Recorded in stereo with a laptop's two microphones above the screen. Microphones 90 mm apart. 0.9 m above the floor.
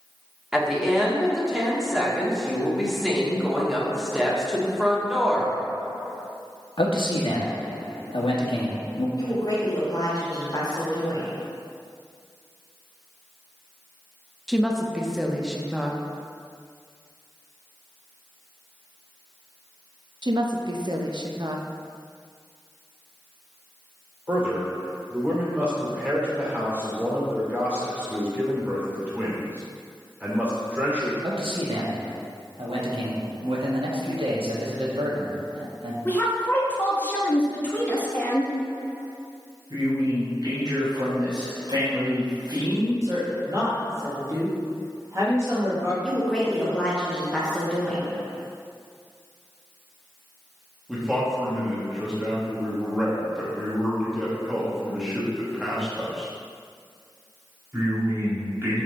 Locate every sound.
0.5 s a woman speaking: 5° right (ahead or behind), 1.6 m
6.8 s a man speaking: 70° left (ahead or behind), 1.3 m
9.2 s a woman speaking: 45° left (ahead or behind), 1.4 m
14.5 s a woman speaking: 5° right (ahead or behind), 0.5 m
20.2 s a woman speaking: 55° right (ahead or behind), 0.6 m
24.3 s a man speaking: 15° right (ahead or behind), 2 m
31.2 s a man speaking: 75° right (ahead or behind), 1.2 m
36.0 s a woman speaking: 20° left (ahead or behind), 1.1 m
39.7 s a man speaking: 50° right (ahead or behind), 1.6 m
43.0 s a woman speaking: 35° right (ahead or behind), 1.5 m
46.0 s a woman speaking: 10° left (ahead or behind), 0.9 m
50.9 s a man speaking: 5° right (ahead or behind), 1.4 m
57.7 s a man speaking: 25° right (ahead or behind), 1.8 m